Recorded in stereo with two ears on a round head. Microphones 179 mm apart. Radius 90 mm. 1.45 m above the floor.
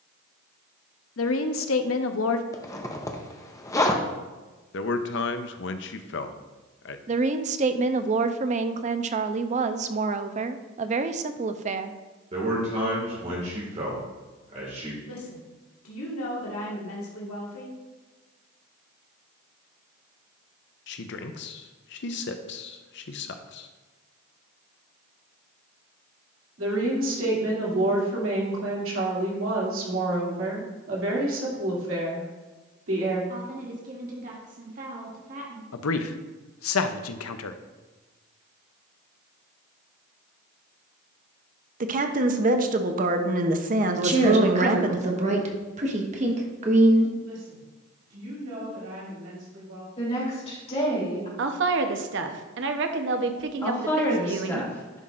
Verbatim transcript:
The reinstatement of Lord There were times when she felt at The reinstatement of Lord Fermain Clancharlie was, moreover, a very simple affair. There were times when she felt as she Listen, do you know that I am immensely wealthy? She drinks, she sips, she sucks. The reinstatement of Lord Fermain Clancharlie was, moreover, a very simple affair. The heir Often it is given to ducks and fowl to fatten. A brief, savage encounter. The captain's vegetable garden in the sand was Cheers growing rapidly. With a bright, pretty pink, green. Listen, do you know that I am immensely wealthy? The next day, I'll fire this stuff, and I reckon they'll be picking I'll up the fire bits this viewing. stuff,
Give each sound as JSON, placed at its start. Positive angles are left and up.
{"t": 1.2, "sound": "a woman speaking", "side_deg": 75, "distance_m": 0.7}
{"t": 2.5, "sound": "a zipper", "side_deg": 15, "distance_m": 0.7}
{"t": 4.7, "sound": "a man speaking", "side_deg": 65, "distance_m": 0.6}
{"t": 7.1, "sound": "a woman speaking", "side_deg": -35, "distance_m": 0.5}
{"t": 12.3, "sound": "a man speaking", "side_deg": -35, "distance_m": 2.0}
{"t": 15.1, "sound": "a woman speaking", "side_deg": 85, "distance_m": 1.7}
{"t": 20.9, "sound": "a man speaking", "side_deg": 60, "distance_m": 0.6}
{"t": 26.6, "sound": "a woman speaking", "side_deg": -75, "distance_m": 2.5}
{"t": 33.3, "sound": "a woman speaking", "side_deg": -40, "distance_m": 1.7}
{"t": 35.7, "sound": "a man speaking", "side_deg": 80, "distance_m": 0.6}
{"t": 41.8, "sound": "a woman speaking", "side_deg": -45, "distance_m": 0.8}
{"t": 44.0, "sound": "a woman speaking", "side_deg": -35, "distance_m": 1.3}
{"t": 47.2, "sound": "a woman speaking", "side_deg": -85, "distance_m": 3.5}
{"t": 50.0, "sound": "a woman speaking", "side_deg": 35, "distance_m": 3.5}
{"t": 51.4, "sound": "a woman speaking", "side_deg": -65, "distance_m": 0.9}
{"t": 53.6, "sound": "a woman speaking", "side_deg": 15, "distance_m": 2.0}